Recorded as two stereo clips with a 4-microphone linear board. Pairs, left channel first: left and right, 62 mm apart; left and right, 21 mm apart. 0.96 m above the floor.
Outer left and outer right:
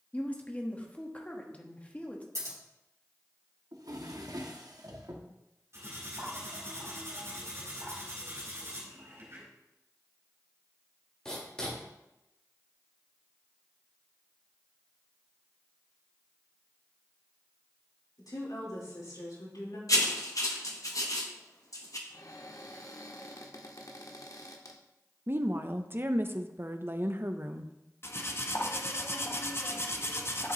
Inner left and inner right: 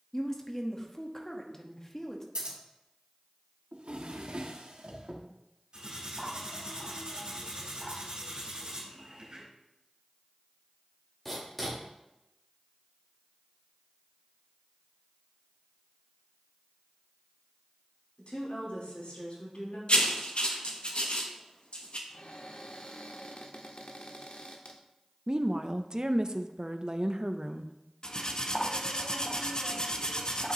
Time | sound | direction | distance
0.1 | a woman speaking | 20° left (ahead or behind) | 1.2 m
2.4 | scissors | 50° right (ahead or behind) | 2.5 m
3.7 | a drawer | 75° right (ahead or behind) | 1.0 m
5.7 | cutlery clinking | 45° right (ahead or behind) | 4 m
11.2 | writing | 15° left (ahead or behind) | 3.5 m
18.2 | a woman speaking | 75° left (ahead or behind) | 3.5 m
19.9 | writing | 60° left (ahead or behind) | 1.1 m
22.1 | a cupboard door | 60° left (ahead or behind) | 1.0 m
25.3 | a woman speaking | 35° right (ahead or behind) | 0.6 m
28.0 | cutlery clinking | 40° left (ahead or behind) | 0.7 m